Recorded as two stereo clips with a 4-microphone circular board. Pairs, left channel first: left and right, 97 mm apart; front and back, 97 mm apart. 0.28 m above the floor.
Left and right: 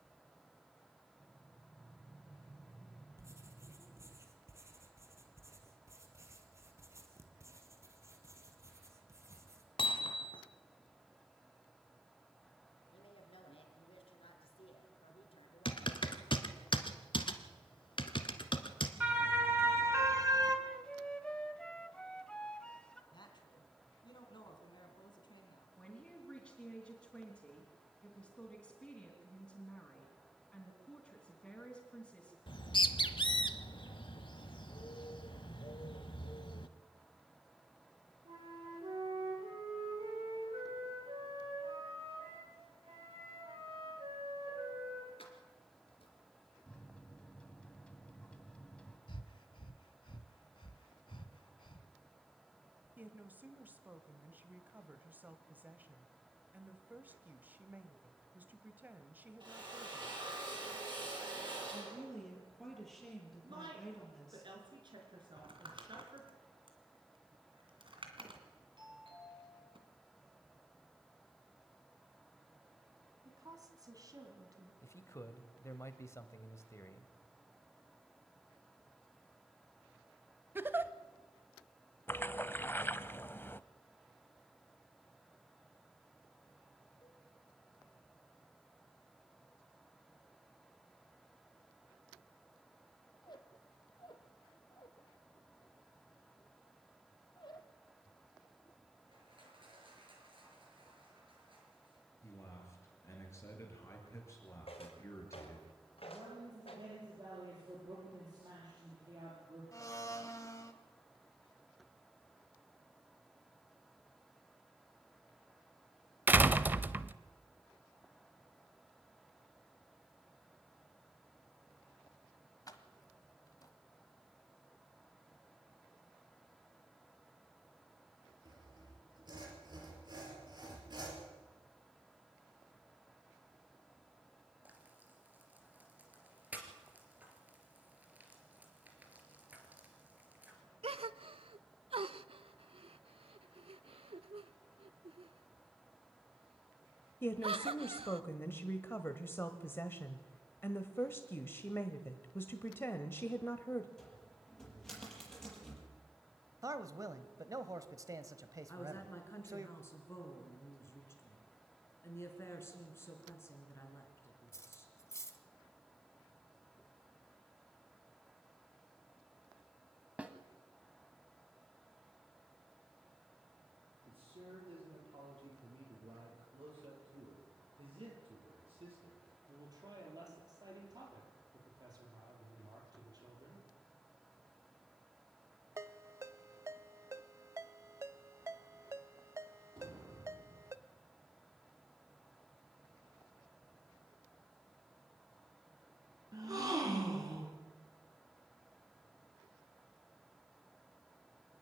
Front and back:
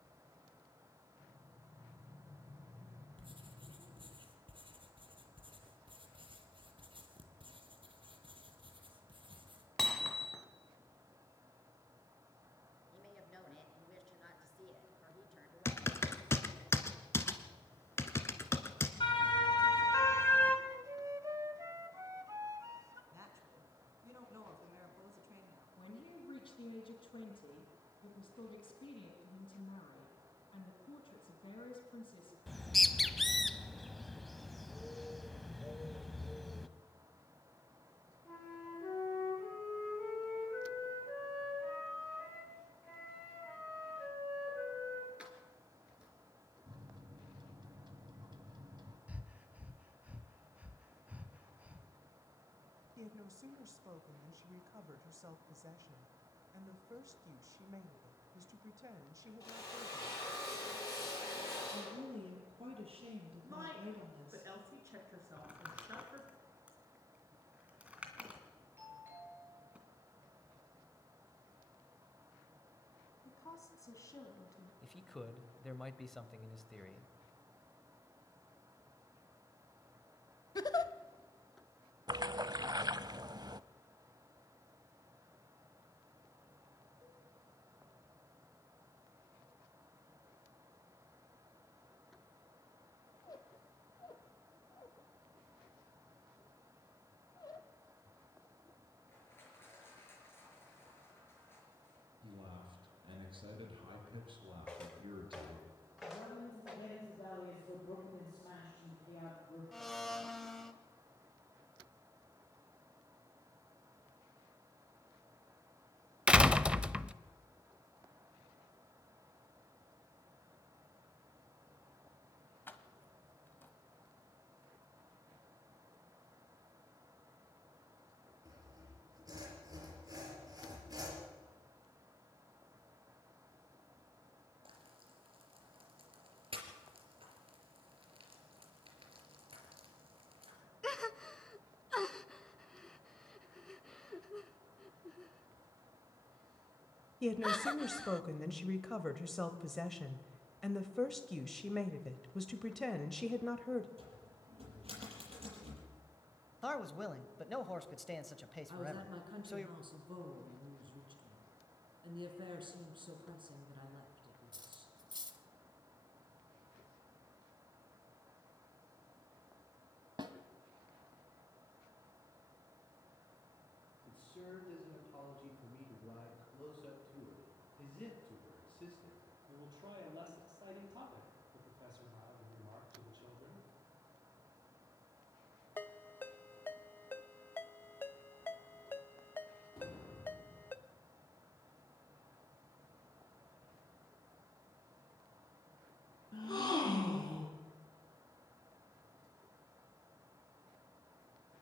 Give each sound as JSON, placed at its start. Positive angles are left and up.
{"t": 1.2, "sound": "breathing", "azimuth_deg": -20, "distance_m": 3.5}
{"t": 3.2, "sound": "writing", "azimuth_deg": -150, "distance_m": 2.0}
{"t": 9.8, "sound": "hammering", "azimuth_deg": 85, "distance_m": 1.5}
{"t": 12.9, "sound": "a woman speaking", "azimuth_deg": 85, "distance_m": 3.5}
{"t": 15.7, "sound": "typing on a keyboard", "azimuth_deg": 60, "distance_m": 1.4}
{"t": 19.0, "sound": "a siren", "azimuth_deg": -20, "distance_m": 3.0}
{"t": 20.7, "sound": "a flute", "azimuth_deg": 165, "distance_m": 1.2}
{"t": 23.1, "sound": "a woman speaking", "azimuth_deg": 120, "distance_m": 3.5}
{"t": 25.8, "sound": "a man speaking", "azimuth_deg": 10, "distance_m": 3.0}
{"t": 32.5, "sound": "a bird", "azimuth_deg": 90, "distance_m": 0.9}
{"t": 38.2, "sound": "a flute", "azimuth_deg": -85, "distance_m": 9.0}
{"t": 45.2, "sound": "keys jangling", "azimuth_deg": 100, "distance_m": 3.0}
{"t": 46.7, "sound": "a microwave", "azimuth_deg": 165, "distance_m": 1.6}
{"t": 49.1, "sound": "breathing", "azimuth_deg": 105, "distance_m": 1.0}
{"t": 53.0, "sound": "a woman speaking", "azimuth_deg": -150, "distance_m": 1.3}
{"t": 59.4, "sound": "a drill", "azimuth_deg": -55, "distance_m": 6.0}
{"t": 61.7, "sound": "a woman speaking", "azimuth_deg": 175, "distance_m": 6.0}
{"t": 63.4, "sound": "a woman speaking", "azimuth_deg": -120, "distance_m": 5.0}
{"t": 65.4, "sound": "crumpling", "azimuth_deg": -105, "distance_m": 2.5}
{"t": 68.8, "sound": "a doorbell", "azimuth_deg": -115, "distance_m": 6.5}
{"t": 73.2, "sound": "a woman speaking", "azimuth_deg": -50, "distance_m": 2.5}
{"t": 74.8, "sound": "a man speaking", "azimuth_deg": 85, "distance_m": 1.3}
{"t": 80.5, "sound": "a giggle", "azimuth_deg": -30, "distance_m": 0.7}
{"t": 82.1, "sound": "a splash", "azimuth_deg": 150, "distance_m": 0.5}
{"t": 87.0, "sound": "a cowbell", "azimuth_deg": 135, "distance_m": 5.0}
{"t": 93.1, "sound": "a squeak", "azimuth_deg": 50, "distance_m": 1.6}
{"t": 99.1, "sound": "crushing", "azimuth_deg": -65, "distance_m": 5.5}
{"t": 102.2, "sound": "a man speaking", "azimuth_deg": 150, "distance_m": 5.0}
{"t": 104.7, "sound": "footsteps", "azimuth_deg": 80, "distance_m": 5.5}
{"t": 106.0, "sound": "a man speaking", "azimuth_deg": -50, "distance_m": 6.5}
{"t": 109.7, "sound": "a blender", "azimuth_deg": 85, "distance_m": 1.5}
{"t": 116.3, "sound": "a door slam", "azimuth_deg": -120, "distance_m": 0.6}
{"t": 122.7, "sound": "keys jangling", "azimuth_deg": 60, "distance_m": 1.3}
{"t": 128.4, "sound": "sawing", "azimuth_deg": -130, "distance_m": 4.5}
{"t": 134.7, "sound": "frying", "azimuth_deg": -165, "distance_m": 3.0}
{"t": 140.8, "sound": "a gasp", "azimuth_deg": -85, "distance_m": 0.5}
{"t": 147.2, "sound": "a woman speaking", "azimuth_deg": 80, "distance_m": 1.1}
{"t": 154.0, "sound": "a cupboard door", "azimuth_deg": 175, "distance_m": 6.0}
{"t": 156.6, "sound": "a man speaking", "azimuth_deg": -90, "distance_m": 1.2}
{"t": 158.7, "sound": "a woman speaking", "azimuth_deg": 150, "distance_m": 3.5}
{"t": 164.5, "sound": "cutlery clinking", "azimuth_deg": 145, "distance_m": 1.3}
{"t": 170.2, "sound": "a snare drum", "azimuth_deg": -165, "distance_m": 1.5}
{"t": 174.1, "sound": "a man speaking", "azimuth_deg": -75, "distance_m": 8.0}
{"t": 179.5, "sound": "a man speaking", "azimuth_deg": -135, "distance_m": 6.0}
{"t": 185.8, "sound": "a ringtone", "azimuth_deg": -55, "distance_m": 0.6}
{"t": 189.8, "sound": "an explosion", "azimuth_deg": -50, "distance_m": 7.5}
{"t": 196.3, "sound": "a gasp", "azimuth_deg": -40, "distance_m": 3.0}